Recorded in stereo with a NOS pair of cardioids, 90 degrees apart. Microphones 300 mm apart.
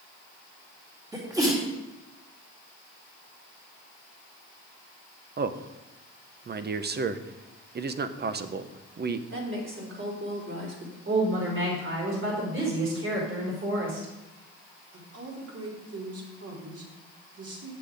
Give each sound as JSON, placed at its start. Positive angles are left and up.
{"t": 1.1, "sound": "a sneeze", "azimuth_deg": -10, "distance_m": 2.5}
{"t": 5.4, "sound": "a man speaking", "azimuth_deg": -35, "distance_m": 0.8}
{"t": 9.3, "sound": "a woman speaking", "azimuth_deg": -40, "distance_m": 4.0}
{"t": 11.1, "sound": "a woman speaking", "azimuth_deg": -40, "distance_m": 4.5}
{"t": 14.9, "sound": "a woman speaking", "azimuth_deg": -50, "distance_m": 4.0}